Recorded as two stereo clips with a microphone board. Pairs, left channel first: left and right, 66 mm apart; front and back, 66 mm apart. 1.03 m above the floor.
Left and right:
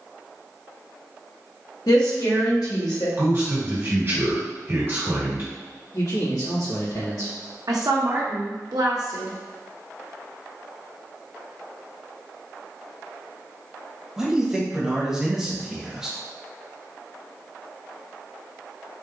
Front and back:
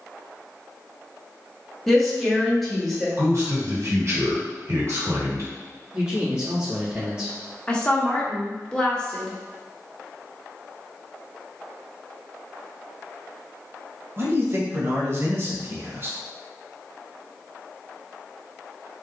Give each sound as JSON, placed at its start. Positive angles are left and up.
{"t": 1.9, "sound": "a woman speaking", "azimuth_deg": 90, "distance_m": 1.1}
{"t": 3.2, "sound": "a man speaking", "azimuth_deg": -140, "distance_m": 1.4}
{"t": 5.9, "sound": "a man speaking", "azimuth_deg": 105, "distance_m": 1.5}
{"t": 7.7, "sound": "a woman speaking", "azimuth_deg": -75, "distance_m": 0.9}
{"t": 14.2, "sound": "a man speaking", "azimuth_deg": -170, "distance_m": 0.8}